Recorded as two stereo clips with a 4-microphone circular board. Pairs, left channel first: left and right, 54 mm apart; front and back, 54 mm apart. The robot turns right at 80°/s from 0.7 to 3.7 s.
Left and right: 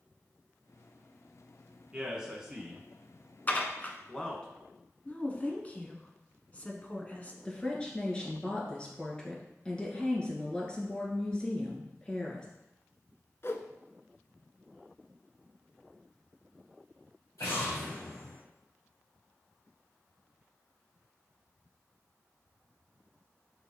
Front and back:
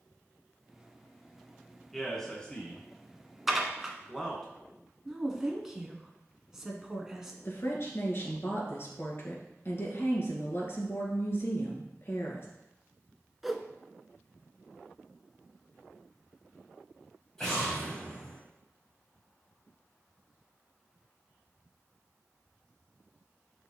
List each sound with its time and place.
1.9 s a man speaking: 70° right, 1.3 m; by 4.5 s 70° left, 1.3 m
3.5 s dishes clattering: 95° left, 0.9 m; by 4.0 s 110° left, 0.9 m
5.0 s a woman speaking: 110° left, 1.1 m
7.5 s a woman speaking: 20° left, 1.9 m
13.4 s a whoosh: 95° left, 0.6 m
17.4 s an explosion: 80° left, 3 m